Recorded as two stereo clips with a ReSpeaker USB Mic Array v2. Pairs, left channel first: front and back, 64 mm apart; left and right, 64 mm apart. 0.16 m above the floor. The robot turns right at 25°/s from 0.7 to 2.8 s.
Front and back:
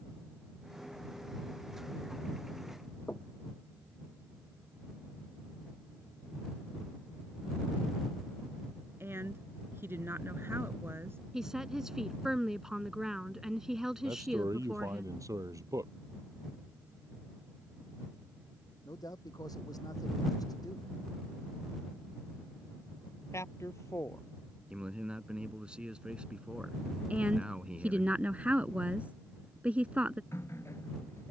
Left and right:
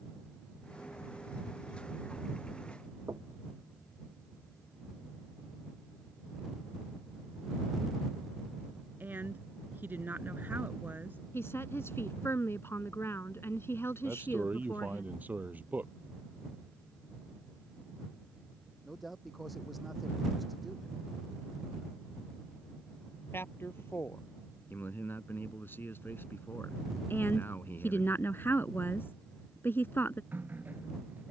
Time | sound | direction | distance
3.1 | knocking | 60° right | ?
9.0 | a woman speaking | 140° right | ?
11.3 | a woman speaking | 105° left | ?
14.0 | a man speaking | 155° right | ?
18.9 | a man speaking | straight ahead | ?
23.3 | a man speaking | 35° left | ?
24.7 | a man speaking | 115° left | ?
27.1 | a woman speaking | 125° left | ?
30.3 | a running tap | 35° right | ?